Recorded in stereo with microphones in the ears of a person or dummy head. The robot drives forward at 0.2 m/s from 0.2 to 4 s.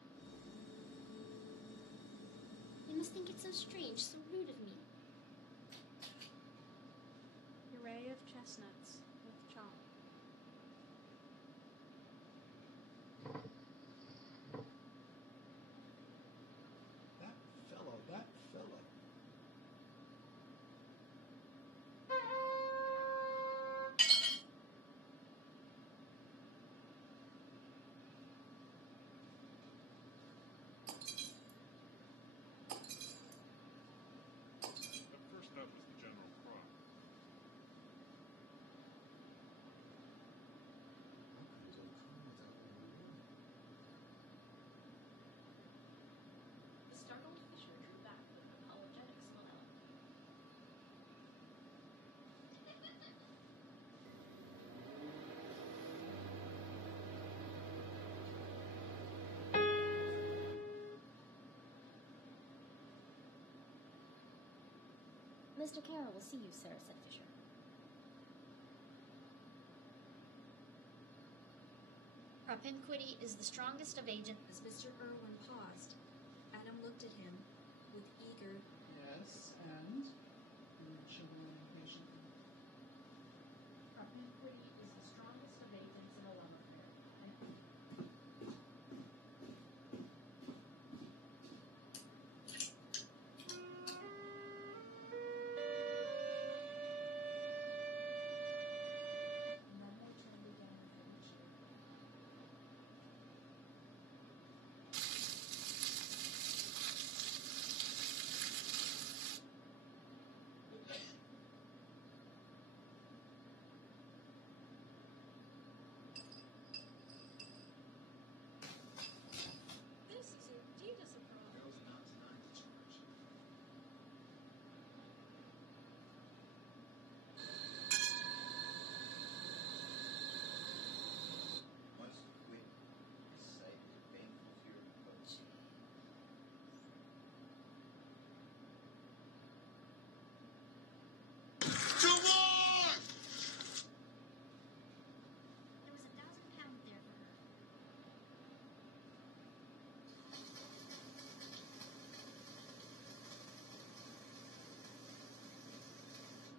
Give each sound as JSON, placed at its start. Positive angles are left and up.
{"t": 2.9, "sound": "a woman speaking", "side_deg": 45, "distance_m": 0.9}
{"t": 5.7, "sound": "a camera shutter", "side_deg": 45, "distance_m": 1.9}
{"t": 7.7, "sound": "a woman speaking", "side_deg": -5, "distance_m": 0.6}
{"t": 13.2, "sound": "a crack", "side_deg": 10, "distance_m": 0.5}
{"t": 17.2, "sound": "a man speaking", "side_deg": 25, "distance_m": 0.9}
{"t": 22.1, "sound": "a trumpet", "side_deg": 40, "distance_m": 1.9}
{"t": 24.0, "sound": "dishes clattering", "side_deg": 5, "distance_m": 0.5}
{"t": 30.9, "sound": "breaking glass", "side_deg": -55, "distance_m": 2.0}
{"t": 35.1, "sound": "a man speaking", "side_deg": 40, "distance_m": 0.6}
{"t": 41.3, "sound": "a man speaking", "side_deg": 80, "distance_m": 2.5}
{"t": 46.9, "sound": "a woman speaking", "side_deg": 70, "distance_m": 2.0}
{"t": 52.5, "sound": "laughter", "side_deg": 80, "distance_m": 3.5}
{"t": 54.0, "sound": "a microwave", "side_deg": -15, "distance_m": 3.0}
{"t": 59.5, "sound": "a piano", "side_deg": 45, "distance_m": 0.8}
{"t": 65.6, "sound": "a woman speaking", "side_deg": 10, "distance_m": 0.5}
{"t": 72.5, "sound": "a woman speaking", "side_deg": -35, "distance_m": 0.6}
{"t": 74.5, "sound": "a woman speaking", "side_deg": 65, "distance_m": 1.1}
{"t": 78.9, "sound": "a woman speaking", "side_deg": 55, "distance_m": 1.1}
{"t": 84.0, "sound": "a woman speaking", "side_deg": 60, "distance_m": 1.0}
{"t": 87.4, "sound": "footsteps", "side_deg": 75, "distance_m": 4.5}
{"t": 91.9, "sound": "crushing", "side_deg": 75, "distance_m": 3.5}
{"t": 93.5, "sound": "a flute", "side_deg": -50, "distance_m": 1.7}
{"t": 95.6, "sound": "a violin", "side_deg": -15, "distance_m": 0.6}
{"t": 99.7, "sound": "a woman speaking", "side_deg": 50, "distance_m": 1.1}
{"t": 104.9, "sound": "crumpling", "side_deg": -75, "distance_m": 0.5}
{"t": 110.7, "sound": "a sneeze", "side_deg": 80, "distance_m": 4.0}
{"t": 116.2, "sound": "a dropped coin", "side_deg": -5, "distance_m": 1.8}
{"t": 118.6, "sound": "running footsteps", "side_deg": 70, "distance_m": 3.0}
{"t": 120.0, "sound": "a woman speaking", "side_deg": -40, "distance_m": 0.7}
{"t": 121.5, "sound": "a man speaking", "side_deg": 75, "distance_m": 4.5}
{"t": 127.4, "sound": "a bell", "side_deg": -85, "distance_m": 0.7}
{"t": 131.7, "sound": "a man speaking", "side_deg": 50, "distance_m": 2.5}
{"t": 135.2, "sound": "whispering", "side_deg": 85, "distance_m": 3.5}
{"t": 141.6, "sound": "a shout", "side_deg": 60, "distance_m": 0.6}
{"t": 145.8, "sound": "a woman speaking", "side_deg": 45, "distance_m": 1.2}
{"t": 150.1, "sound": "a blender", "side_deg": 10, "distance_m": 1.5}